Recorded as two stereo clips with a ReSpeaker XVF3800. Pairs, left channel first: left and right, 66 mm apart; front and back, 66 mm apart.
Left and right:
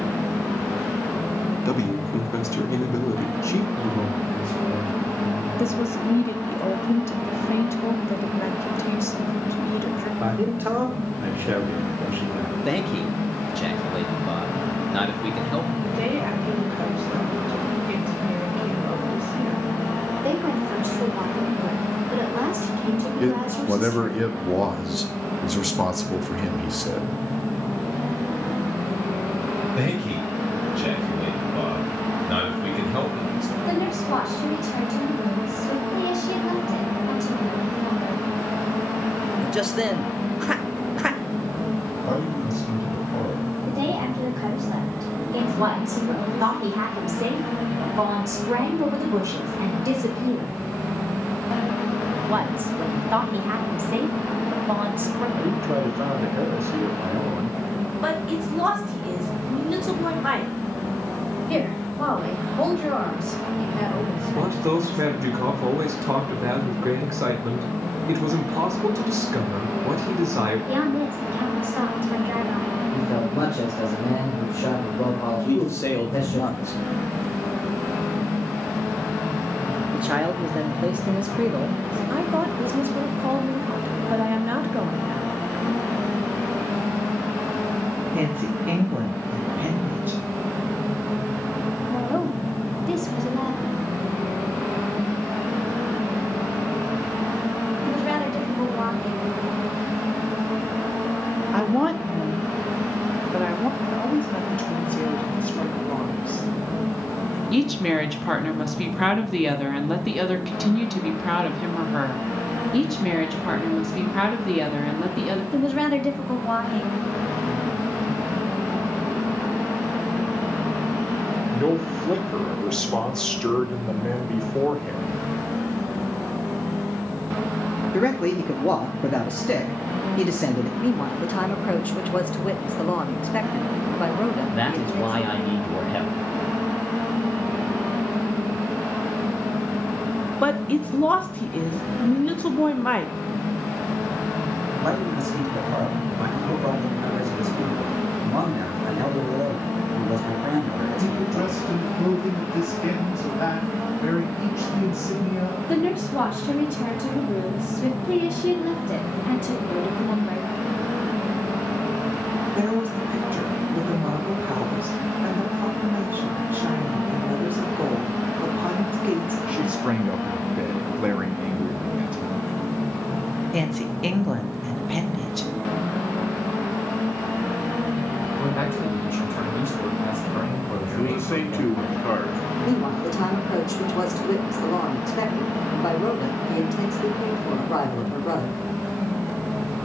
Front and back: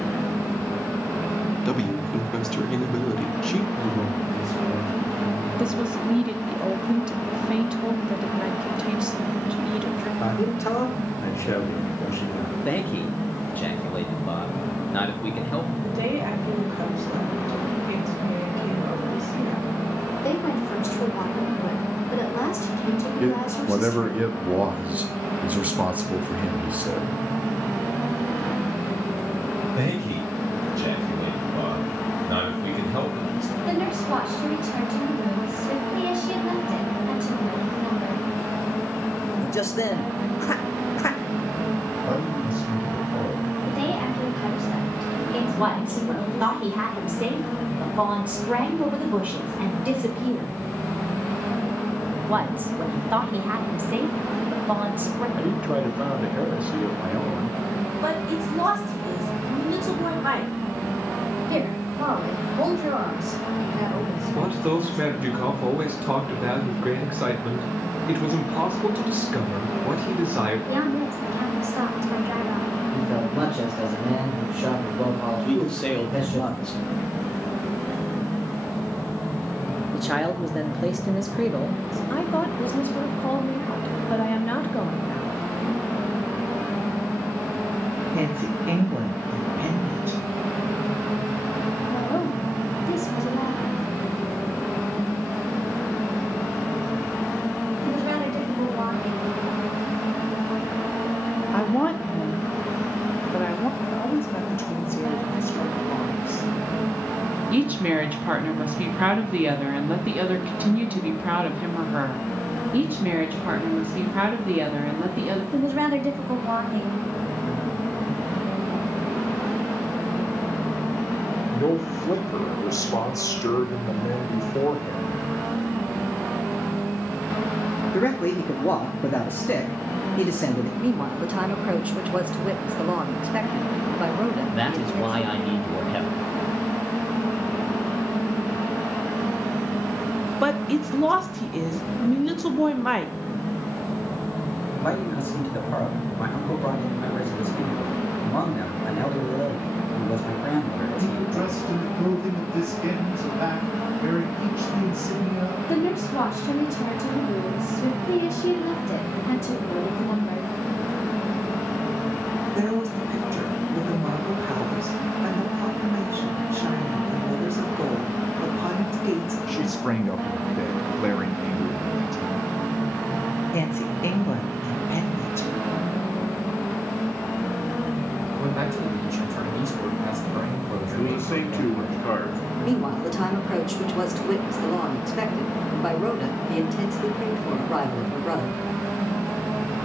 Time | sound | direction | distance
1.6 | a man speaking | 75° left | 0.9 m
3.8 | a man speaking | 165° left | 3.5 m
5.6 | a woman speaking | 110° left | 0.7 m
10.2 | a man speaking | 35° right | 1.3 m
12.7 | a man speaking | 5° left | 0.7 m
15.8 | a woman speaking | 155° right | 2 m
20.2 | a woman speaking | 40° right | 1.7 m
23.2 | a man speaking | 175° right | 0.8 m
29.8 | a man speaking | 170° right | 3.5 m
33.7 | a woman speaking | 105° left | 2 m
39.4 | a man speaking | 15° right | 0.8 m
42.1 | a man speaking | 120° left | 3 m
43.7 | a woman speaking | 80° right | 2.5 m
45.6 | a woman speaking | 115° right | 2.5 m
52.3 | a woman speaking | 130° right | 0.8 m
55.4 | a man speaking | 115° right | 0.8 m
58.0 | a woman speaking | 165° right | 2.5 m
61.5 | a woman speaking | 165° left | 2.5 m
64.3 | a man speaking | 120° right | 1.6 m
70.7 | a woman speaking | 140° right | 1.7 m
72.9 | a man speaking | 105° left | 2 m
75.4 | a man speaking | 70° left | 1.2 m
79.9 | a man speaking | 95° right | 0.6 m
82.1 | a woman speaking | 50° right | 0.9 m
88.1 | a woman speaking | 135° right | 0.8 m
91.9 | a woman speaking | 5° left | 1.3 m
97.8 | a woman speaking | 175° left | 2.5 m
101.5 | a woman speaking | straight ahead | 0.6 m
103.8 | a woman speaking | 30° left | 1.2 m
107.5 | a woman speaking | 170° right | 0.9 m
112.7 | a woman speaking | 170° left | 0.8 m
115.5 | a woman speaking | 165° left | 1.1 m
121.5 | a man speaking | 10° left | 1.3 m
127.9 | a man speaking | 30° left | 0.8 m
130.8 | a woman speaking | 135° left | 0.6 m
134.5 | a man speaking | 90° left | 0.8 m
140.4 | a woman speaking | 90° left | 0.5 m
144.8 | a man speaking | 60° right | 2.0 m
151.0 | a man speaking | 130° left | 3.5 m
155.7 | a woman speaking | 25° left | 1.4 m
162.6 | a woman speaking | 140° right | 1.7 m
169.5 | a man speaking | 90° right | 0.6 m
173.5 | a woman speaking | straight ahead | 0.9 m
178.4 | a man speaking | 145° left | 2 m
181.0 | a man speaking | 45° left | 1.1 m
182.6 | a woman speaking | 90° left | 1.5 m